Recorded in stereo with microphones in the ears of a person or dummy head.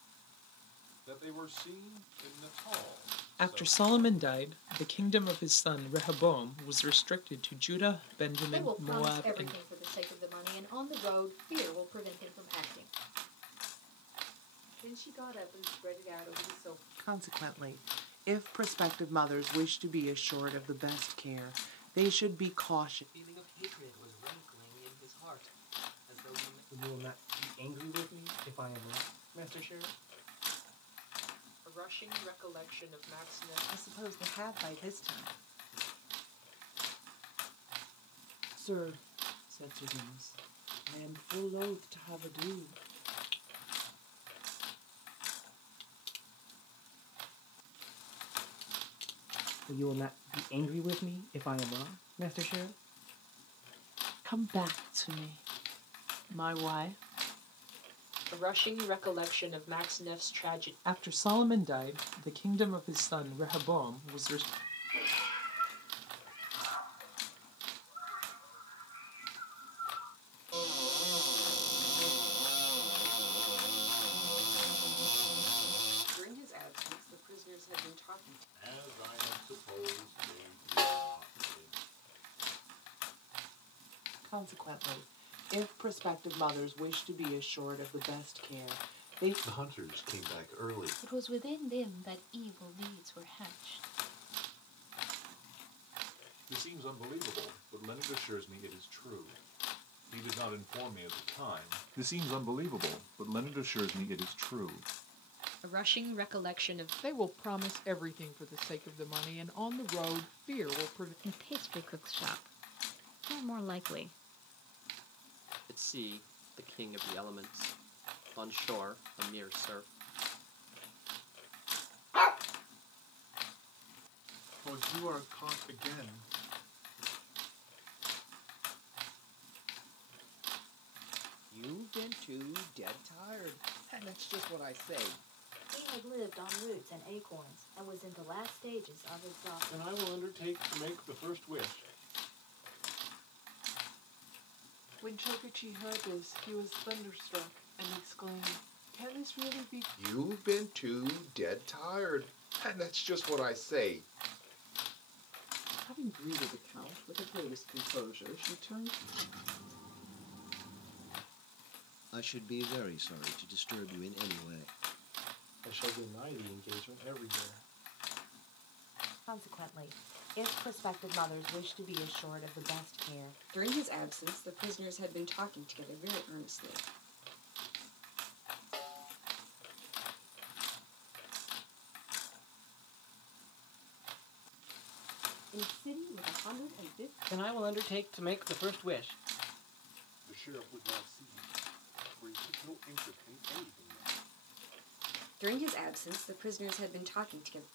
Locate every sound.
1.1 s a man speaking: 40° right (ahead or behind), 2.0 m
3.4 s a woman speaking: 40° left (ahead or behind), 0.8 m
8.5 s a woman speaking: 45° right (ahead or behind), 2 m
14.8 s a woman speaking: 25° right (ahead or behind), 2.5 m
17.0 s a woman speaking: 70° right (ahead or behind), 0.5 m
23.1 s a man speaking: 35° right (ahead or behind), 3.5 m
26.7 s a man speaking: 35° right (ahead or behind), 2.5 m
31.6 s a woman speaking: 20° right (ahead or behind), 2.5 m
33.7 s a woman speaking: centre (ahead or behind), 1.4 m
38.6 s a woman speaking: 50° right (ahead or behind), 1.4 m
42.9 s a pop: 20° left (ahead or behind), 0.9 m
49.7 s a man speaking: centre (ahead or behind), 0.6 m
54.2 s a woman speaking: 20° right (ahead or behind), 0.9 m
58.3 s a woman speaking: 30° right (ahead or behind), 2.5 m
60.9 s a woman speaking: 25° right (ahead or behind), 0.7 m
64.5 s a cat meowing: 45° right (ahead or behind), 3 m
70.5 s a cupboard door: 40° right (ahead or behind), 1.8 m
76.1 s a woman speaking: 40° right (ahead or behind), 4.5 m
78.5 s a man speaking: 20° right (ahead or behind), 3 m
80.8 s a snare drum: 25° right (ahead or behind), 4 m
84.2 s a woman speaking: 35° right (ahead or behind), 1.6 m
89.4 s a man speaking: 25° right (ahead or behind), 2.5 m
91.0 s a woman speaking: 10° right (ahead or behind), 1.8 m
96.5 s a man speaking: 45° right (ahead or behind), 3.5 m
102.0 s a man speaking: 25° right (ahead or behind), 0.5 m
105.6 s a woman speaking: 45° right (ahead or behind), 0.7 m
107.0 s a woman speaking: 5° right (ahead or behind), 0.5 m
111.2 s a woman speaking: 5° left (ahead or behind), 0.5 m
115.7 s a man speaking: 5° right (ahead or behind), 0.7 m
122.1 s a dog barking: 15° left (ahead or behind), 1.0 m
124.6 s a man speaking: 10° right (ahead or behind), 2 m
131.5 s a man speaking: 35° right (ahead or behind), 0.6 m
135.7 s a woman speaking: 30° right (ahead or behind), 3 m
139.7 s a man speaking: 30° right (ahead or behind), 2 m
145.0 s a woman speaking: 20° right (ahead or behind), 1.7 m
150.0 s a man speaking: 10° right (ahead or behind), 1.3 m
155.9 s a woman speaking: 30° right (ahead or behind), 1.2 m
159.0 s a splash: 35° right (ahead or behind), 1.7 m
162.1 s a man speaking: 50° left (ahead or behind), 0.5 m
165.6 s a man speaking: 40° right (ahead or behind), 1.6 m
169.3 s a woman speaking: 20° left (ahead or behind), 1.0 m
173.5 s a woman speaking: 40° right (ahead or behind), 1.7 m
178.7 s a snare drum: 5° right (ahead or behind), 1.5 m
185.5 s a woman speaking: 35° right (ahead or behind), 1.1 m
187.3 s a man speaking: centre (ahead or behind), 1.4 m
190.2 s a man speaking: 35° right (ahead or behind), 4.5 m
195.4 s a woman speaking: 50° right (ahead or behind), 1.7 m